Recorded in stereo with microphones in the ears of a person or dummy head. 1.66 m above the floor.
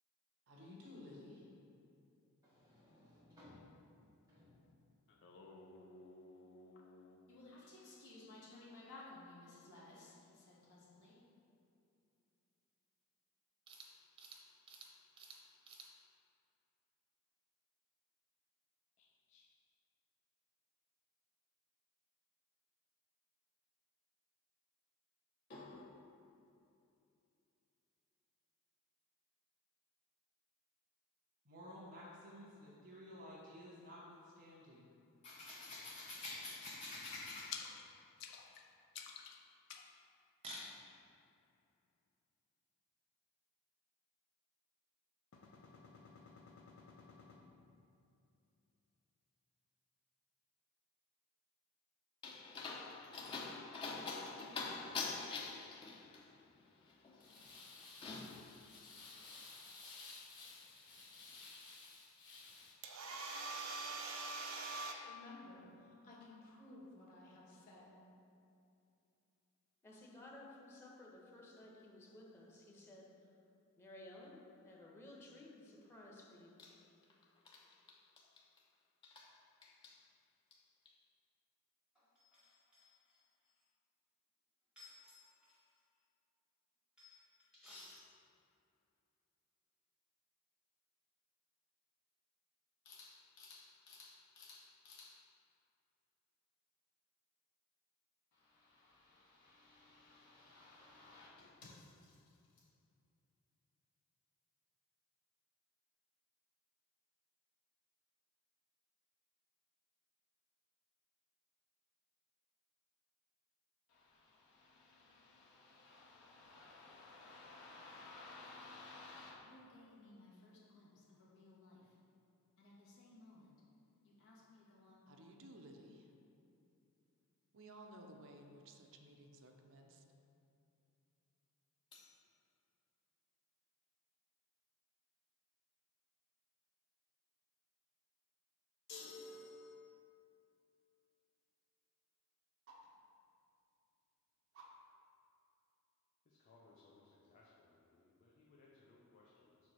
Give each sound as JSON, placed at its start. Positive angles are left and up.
{"t": 0.5, "sound": "a woman speaking", "side_deg": -60, "distance_m": 1.1}
{"t": 2.4, "sound": "a sliding door", "side_deg": -20, "distance_m": 1.3}
{"t": 5.1, "sound": "singing", "side_deg": 60, "distance_m": 0.7}
{"t": 7.3, "sound": "a woman speaking", "side_deg": 75, "distance_m": 2.0}
{"t": 13.7, "sound": "a camera shutter", "side_deg": -30, "distance_m": 0.8}
{"t": 19.0, "sound": "whispering", "side_deg": 40, "distance_m": 0.7}
{"t": 25.5, "sound": "dishes clattering", "side_deg": 50, "distance_m": 1.6}
{"t": 31.4, "sound": "a woman speaking", "side_deg": -50, "distance_m": 1.1}
{"t": 35.2, "sound": "scissors", "side_deg": 35, "distance_m": 1.3}
{"t": 37.5, "sound": "a splash", "side_deg": 65, "distance_m": 0.8}
{"t": 40.4, "sound": "a camera shutter", "side_deg": -35, "distance_m": 1.0}
{"t": 45.3, "sound": "a gunshot", "side_deg": 75, "distance_m": 0.9}
{"t": 52.2, "sound": "a door slam", "side_deg": 30, "distance_m": 0.9}
{"t": 57.2, "sound": "crumpling", "side_deg": 20, "distance_m": 1.6}
{"t": 62.8, "sound": "a hair dryer", "side_deg": -75, "distance_m": 0.6}
{"t": 65.0, "sound": "a woman speaking", "side_deg": 50, "distance_m": 2.0}
{"t": 69.8, "sound": "a woman speaking", "side_deg": 15, "distance_m": 1.1}
{"t": 76.6, "sound": "crumpling", "side_deg": 25, "distance_m": 0.9}
{"t": 82.0, "sound": "a doorbell", "side_deg": -5, "distance_m": 1.8}
{"t": 87.5, "sound": "a dropped coin", "side_deg": 0, "distance_m": 1.2}
{"t": 92.8, "sound": "a camera shutter", "side_deg": 65, "distance_m": 1.6}
{"t": 98.3, "sound": "a bird", "side_deg": 50, "distance_m": 1.6}
{"t": 101.4, "sound": "a crack", "side_deg": 50, "distance_m": 2.0}
{"t": 113.9, "sound": "a bird", "side_deg": 70, "distance_m": 1.5}
{"t": 119.4, "sound": "a woman speaking", "side_deg": 70, "distance_m": 1.7}
{"t": 125.1, "sound": "a woman speaking", "side_deg": -70, "distance_m": 0.7}
{"t": 131.9, "sound": "cutlery clinking", "side_deg": 25, "distance_m": 1.1}
{"t": 138.9, "sound": "a chime", "side_deg": 60, "distance_m": 0.9}
{"t": 142.7, "sound": "a whoosh", "side_deg": -65, "distance_m": 0.8}
{"t": 146.2, "sound": "a man speaking", "side_deg": 40, "distance_m": 0.7}